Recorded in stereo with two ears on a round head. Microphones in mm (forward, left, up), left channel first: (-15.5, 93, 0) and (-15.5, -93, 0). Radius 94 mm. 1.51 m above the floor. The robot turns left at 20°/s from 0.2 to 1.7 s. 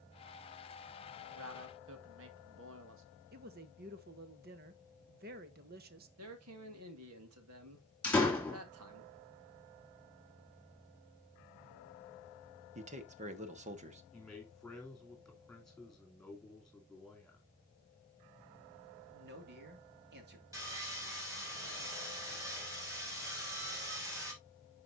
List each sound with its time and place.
1.3 s a man speaking: 75° right (ahead or behind), 1.9 m; by 3.0 s 70° right (ahead or behind), 1.9 m
3.3 s a woman speaking: 45° right (ahead or behind), 1.1 m
6.2 s a man speaking: 75° right (ahead or behind), 2 m
8.0 s a door slam: 5° left (ahead or behind), 2.5 m
12.8 s a man speaking: 35° right (ahead or behind), 1.3 m
14.1 s a man speaking: 5° left (ahead or behind), 3 m
19.1 s a man speaking: 55° right (ahead or behind), 2.5 m
20.5 s sawing: 15° right (ahead or behind), 5 m